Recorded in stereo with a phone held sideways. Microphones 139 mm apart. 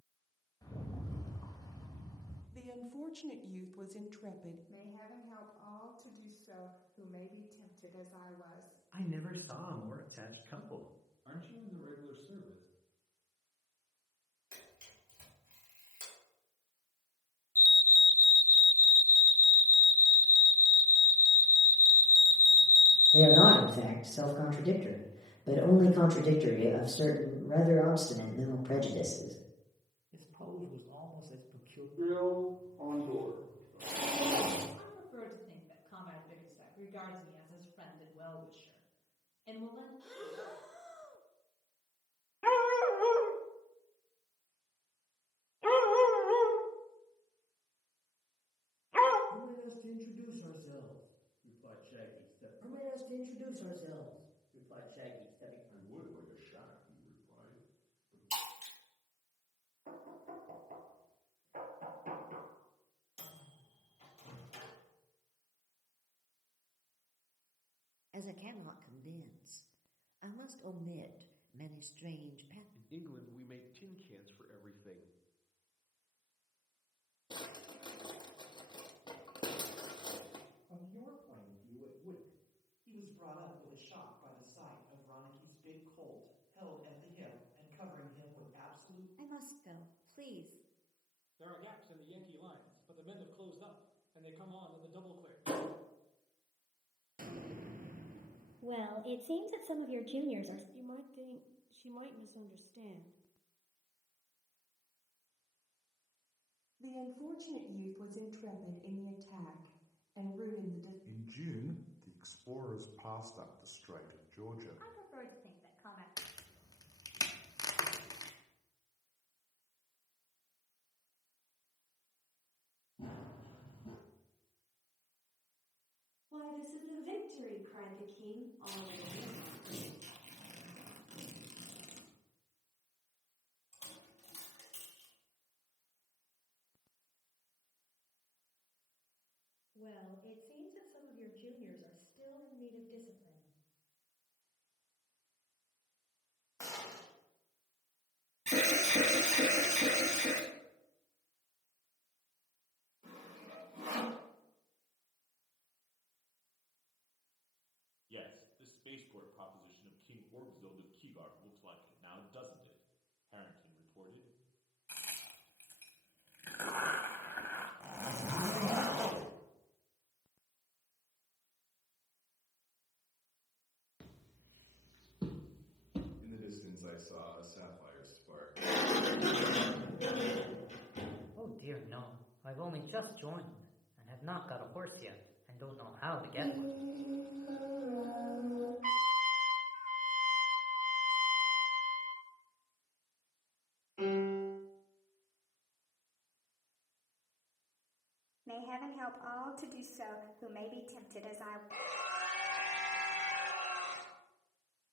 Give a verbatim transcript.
The unfortunate youth was intrepid. May heaven help all to do so who may be tempted as I was. I never saw a more attached couple. Aren't you in the regular service? They are not, in fact, self-contradictory, but only contradictory of certain rather obstinate mental prejudices. His pose was almost as peculiar. Real on board. I prefer to think that Comrade Bickerstaff regards me as his friend and well-wisher, and will then... Permit us to introduce ourselves, replied Shaggy, stepping. Permit us to introduce ourselves, replied Shaggy, stepping. I would like a shot, he replied. As I cannot condense, I must omit many strange patterns. In England, we make tin cans for everything. From your point of view, it wouldn't. He was brought up with a shock by the sight of Ronicky's big colt held at the hip and covering him with absolute... I must go, please. There are gaps in the Yankee lines, but the men have closed up, and they come on with a double quick. Well, it seems that some of your juniors are... You might think she might misunderstand. The unfortunate youth was intrepid in the attack and ruined the... De- in June, the explorers passed up the Strait of Georgia. I prefer to think that combat... Why, this is a victory, cried the king, all alone. Well, it seems that some of your juniors are still in need of discipline. Yes, this spaceport proposition of King Orgzild of Keegarth looks like it now, doesn't it? Harrington reported. In the distance, I saw a sapphire spark. Oh dear, no. I've only just joined and have not got a horse yet. I don't know how to get one. May heaven help all to do so who may be tempted as I...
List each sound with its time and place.
0.6 s a rattle: 25° left (ahead or behind), 1.3 m
2.5 s a woman speaking: 5° right (ahead or behind), 0.9 m
4.7 s a woman speaking: 25° left (ahead or behind), 1.7 m
8.9 s a man speaking: 10° right (ahead or behind), 0.9 m
11.2 s a man speaking: 45° right (ahead or behind), 2.5 m
14.5 s a camera shutter: 85° right, 3 m
17.6 s a fire alarm: 15° left (ahead or behind), 0.8 m
23.1 s a man speaking: 30° left (ahead or behind), 1.6 m
30.1 s a man speaking: 70° right (ahead or behind), 1.1 m
32.0 s a drill: 85° right, 3 m
34.7 s a woman speaking: 50° left (ahead or behind), 1.7 m
40.0 s breathing: 5° left (ahead or behind), 0.8 m
42.4 s a dog barking: 10° left (ahead or behind), 0.7 m
49.3 s a man speaking: 80° left, 2.5 m
52.6 s a man speaking: 80° right, 2 m
55.7 s a man speaking: 75° right (ahead or behind), 3 m
58.3 s breaking glass: 70° right (ahead or behind), 4 m
59.9 s knocking: 70° right (ahead or behind), 0.5 m
63.2 s a microwave: 50° left (ahead or behind), 2 m
68.1 s a woman speaking: 70° right (ahead or behind), 0.5 m
72.8 s a man speaking: 10° left (ahead or behind), 0.8 m
77.3 s a drawer: 35° left (ahead or behind), 0.7 m
80.7 s a man speaking: 85° right, 2.5 m
82.9 s a man speaking: 85° right, 3 m
89.2 s a woman speaking: 80° right, 0.7 m
91.4 s a man speaking: 40° right (ahead or behind), 1.1 m
95.5 s a thud: 55° right (ahead or behind), 3 m
97.2 s an explosion: 85° right, 0.7 m
98.6 s a woman speaking: 55° right (ahead or behind), 0.6 m
100.7 s a woman speaking: 55° right (ahead or behind), 0.5 m
106.8 s a woman speaking: 30° right (ahead or behind), 1.4 m
111.1 s a man speaking: 20° right (ahead or behind), 0.8 m
114.8 s a woman speaking: 15° left (ahead or behind), 1.4 m
116.2 s a crack: 30° left (ahead or behind), 0.6 m
123.0 s running footsteps: 40° left (ahead or behind), 1.8 m
126.3 s a woman speaking: 60° right (ahead or behind), 3.5 m
128.6 s tearing paper: 65° right (ahead or behind), 3 m
130.0 s tearing paper: 65° right (ahead or behind), 0.9 m
133.7 s a dropped coin: 50° left (ahead or behind), 2.5 m
139.8 s a woman speaking: 80° left, 1.4 m
146.6 s a gunshot: 20° left (ahead or behind), 1.6 m
148.5 s an alarm: 60° right (ahead or behind), 1.2 m
153.0 s sawing: 75° right (ahead or behind), 3.5 m
158.1 s a man speaking: 45° right (ahead or behind), 0.9 m
164.9 s a crack: 15° left (ahead or behind), 0.9 m
167.8 s a zipper: 15° right (ahead or behind), 1.1 m
174.0 s footsteps: 5° left (ahead or behind), 1.4 m; by 176.1 s 55° right (ahead or behind), 2 m
176.2 s a man speaking: 80° right, 1.5 m
178.6 s a sliding door: 60° left (ahead or behind), 1.3 m
181.4 s a man speaking: 15° right (ahead or behind), 0.9 m
186.3 s singing: 85° right, 3.5 m
188.8 s a trumpet: 75° right (ahead or behind), 0.7 m
194.0 s a piano: 80° right, 4 m
198.5 s a woman speaking: 20° right (ahead or behind), 0.8 m
201.7 s a scream: 60° left (ahead or behind), 1.2 m